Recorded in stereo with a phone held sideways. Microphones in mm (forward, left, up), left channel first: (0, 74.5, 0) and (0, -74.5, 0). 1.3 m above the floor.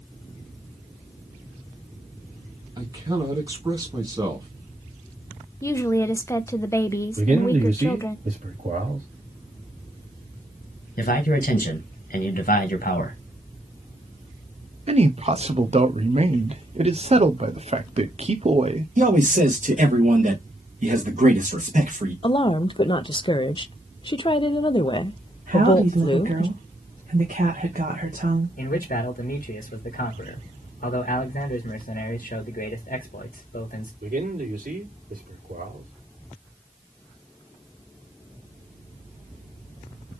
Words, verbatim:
I cannot express myself. Usually it is fed to the babies and weaker children. Whispered Quarles. Divide your attention, and you divide your power. Any possible doubt remained. It is settled by the fact that keep away. He always says to everyone that he has the greatest respect for you. Alarmed, but not discouraged, she tried it another way. How, little girl? And the cat had got her tongue. In which battle Demetrius was the conqueror, although Alexander's mercenaries showed the greatest exploits, both in... Begin, do you see? Whispered Quarles.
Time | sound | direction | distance
2.8 | a man speaking | 25° right (ahead or behind) | 2.5 m
5.6 | a woman speaking | 20° left (ahead or behind) | 0.8 m
7.2 | a man speaking | 55° right (ahead or behind) | 3 m
11.0 | a man speaking | 75° left (ahead or behind) | 1.9 m
14.9 | a man speaking | 45° right (ahead or behind) | 0.6 m
19.0 | a man speaking | 60° right (ahead or behind) | 2 m
22.2 | a woman speaking | 35° left (ahead or behind) | 0.6 m
25.5 | a woman speaking | 70° right (ahead or behind) | 1.4 m
28.6 | a man speaking | 85° left | 1.4 m
34.0 | a man speaking | 65° right (ahead or behind) | 3 m